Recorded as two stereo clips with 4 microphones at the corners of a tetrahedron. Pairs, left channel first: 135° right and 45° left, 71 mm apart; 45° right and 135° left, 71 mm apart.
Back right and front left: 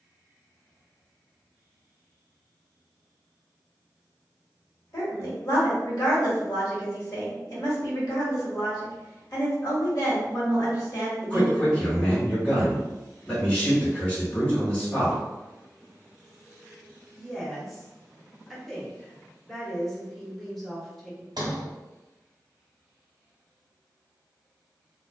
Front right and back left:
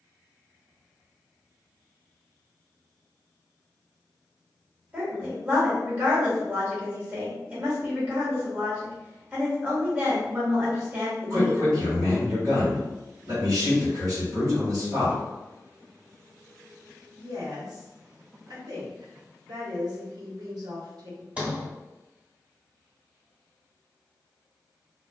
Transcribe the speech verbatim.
Certainly, love it, regardless of logic, as you say. It must be regardless of logic, and it's only then one will understand the Quick, quick, young man, your gun. Let me shoot the cursed brute on the spot. Yes, I think. That is, if he leaves off taking...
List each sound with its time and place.
4.9 s a woman speaking: 160° right, 1.4 m
11.3 s a man speaking: 150° left, 1.3 m
17.1 s a woman speaking: 135° left, 1.0 m
21.4 s a sliding door: 60° left, 0.8 m